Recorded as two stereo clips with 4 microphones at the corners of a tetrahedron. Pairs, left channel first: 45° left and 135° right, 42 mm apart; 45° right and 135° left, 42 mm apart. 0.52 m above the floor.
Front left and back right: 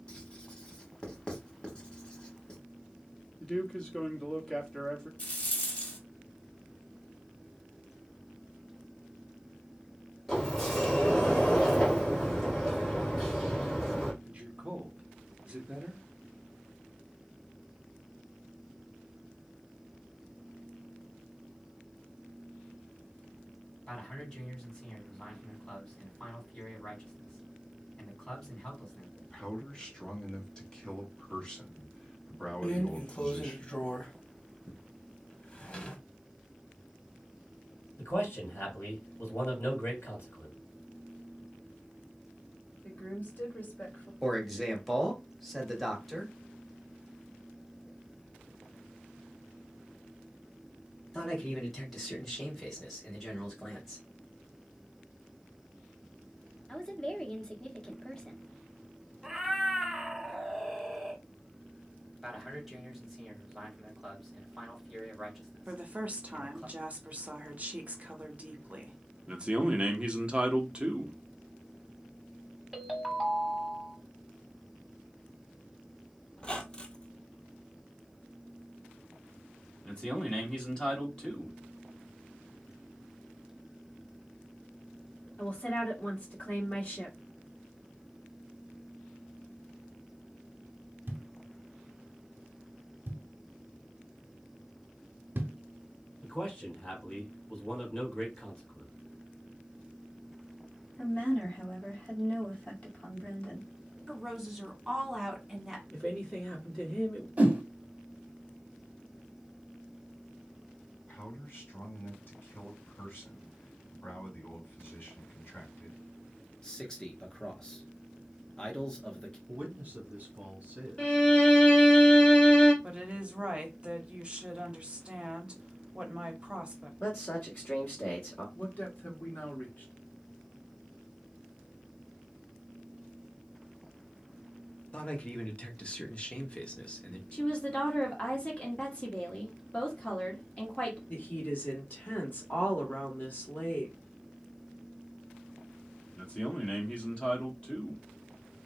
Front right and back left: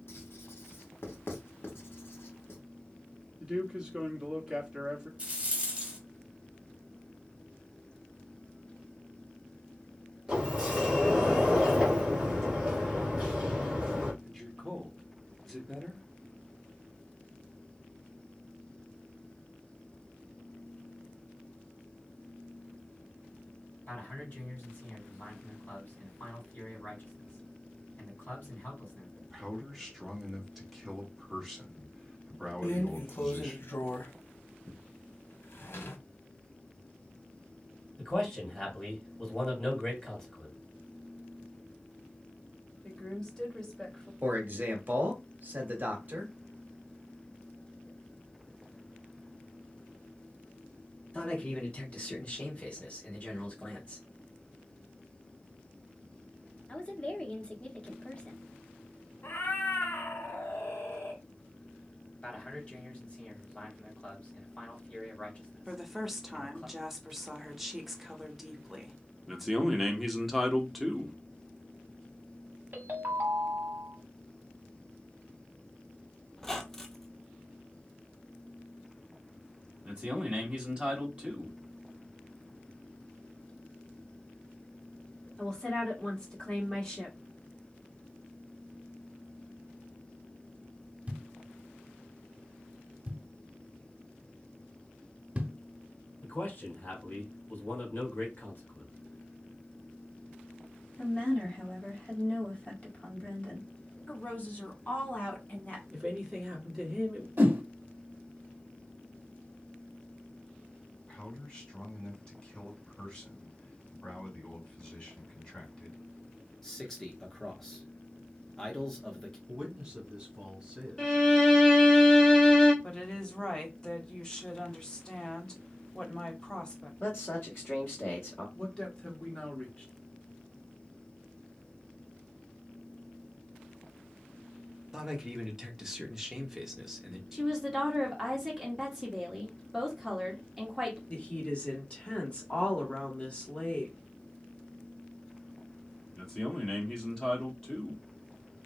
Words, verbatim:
The Duke is going to look after every... You're cold. Is it better? About a hundred juniors and seniors resigned from their clubs in a final fury of righteousness, and the clubs in helplessness. Powder strong enough to kill a person. The brow of the old closing a drawer. The question, happily, was one of no great consequence. The grooms did respectful. For example, said the doctor. Thought I could even detect a certain shamefacedness in the general's glance. I was a very insignificant person. About a hundred juniors and seniors resigned from their clubs in a final fury of righteousness. For the first time, Jasper saw her cheeks color deeply. That's the only name he's entitled to. It's the only name he's entitled to. I will set out at once to claim my ship. The question, happily, was one of no great consequence. Her manner, however, had no effect upon Brendan. Her roses are all out and that... If anything happened to him, it... Powder strong enough to kill a person. The brow of the old physician contracted. Sixty across. Idols of the... A witness of this fall says. But it is right that you should understand what my prospect... Let such extreme states... Uh, what depth have we now reached? Thought I could even detect a certain shamefacedness in it. She was the daughter of Isaac and Betsy Bailey, both colored and quite... The heat is intense all around this lake. That's the only name he's entitled to.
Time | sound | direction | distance
0.1 | writing | 20° right | 1.0 m
3.4 | a man speaking | 105° left | 1.1 m
5.2 | a rattle | 85° left | 1.2 m
10.3 | a sliding door | 115° left | 1.3 m
14.2 | a man speaking | 125° right | 0.7 m
23.9 | a man speaking | 25° right | 1.9 m
29.2 | a man speaking | 50° left | 1.1 m
32.6 | a drawer | 20° right | 0.7 m
38.0 | a man speaking | 20° left | 1.7 m
42.8 | a woman speaking | 30° left | 1.5 m
44.2 | a man speaking | 135° left | 1.1 m
51.1 | a man speaking | 45° right | 1.1 m
56.7 | a woman speaking | 10° right | 0.8 m
59.2 | a cat meowing | 50° right | 0.8 m
62.2 | a man speaking | 50° right | 1.4 m
65.7 | a woman speaking | 140° right | 0.8 m
69.3 | a man speaking | 135° right | 0.7 m
72.7 | a ringtone | 140° left | 1.1 m
76.4 | a squeak | 25° left | 0.5 m
79.8 | a man speaking | 90° left | 1.5 m
85.4 | a woman speaking | 20° left | 1.4 m
91.1 | a thud | 170° right | 0.7 m
96.2 | a man speaking | 15° right | 1.6 m
101.0 | a woman speaking | straight ahead | 1.7 m
104.1 | a woman speaking | 55° right | 1.4 m
105.9 | a man speaking | 65° left | 1.2 m
107.4 | a whoosh | 175° left | 0.8 m
111.0 | a man speaking | 20° left | 1.8 m
116.6 | a man speaking | 10° left | 0.6 m
119.5 | a man speaking | 155° right | 1.4 m
121.0 | a violin | 15° left | 1.0 m
122.8 | a woman speaking | 95° right | 0.9 m
127.0 | a man speaking | 10° left | 1.3 m
128.6 | a man speaking | 20° left | 1.3 m
134.9 | a man speaking | 70° left | 0.7 m
137.3 | a woman speaking | 65° left | 1.2 m
141.1 | a woman speaking | 10° left | 1.3 m
146.2 | a man speaking | 20° left | 1.4 m